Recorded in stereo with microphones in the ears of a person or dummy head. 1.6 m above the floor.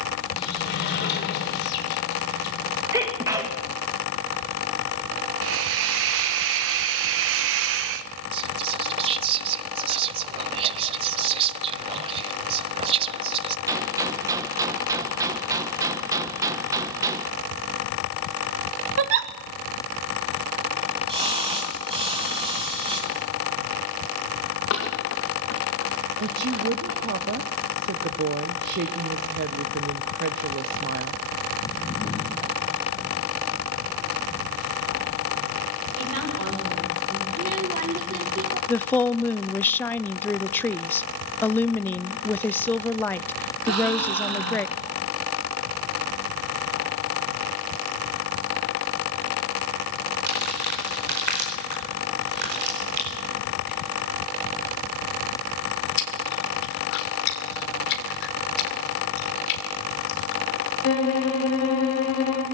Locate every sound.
0.4 s a sliding door: 65° left (ahead or behind), 3.5 m
2.9 s a sneeze: 15° right (ahead or behind), 1.8 m
5.4 s a hiss: 65° right (ahead or behind), 0.9 m
8.3 s whispering: 30° right (ahead or behind), 0.5 m
13.7 s a gunshot: 15° right (ahead or behind), 1.1 m
19.0 s a giggle: 65° right (ahead or behind), 1.1 m
20.8 s a splash: 30° right (ahead or behind), 3.5 m
24.7 s running footsteps: 70° left (ahead or behind), 6 m
26.2 s a woman speaking: 55° right (ahead or behind), 0.7 m
31.6 s footsteps: 25° left (ahead or behind), 3.5 m; by 37.0 s 35° right (ahead or behind), 6 m
36.0 s a woman speaking: 85° right, 6 m
37.3 s a child speaking: 40° right (ahead or behind), 1.1 m
38.7 s a woman speaking: 10° left (ahead or behind), 0.5 m
43.7 s a gasp: 85° right, 1.4 m
50.3 s crumpling: 55° right (ahead or behind), 5 m
56.0 s chewing: 65° left (ahead or behind), 2.5 m
60.8 s a violin: 90° left, 3.5 m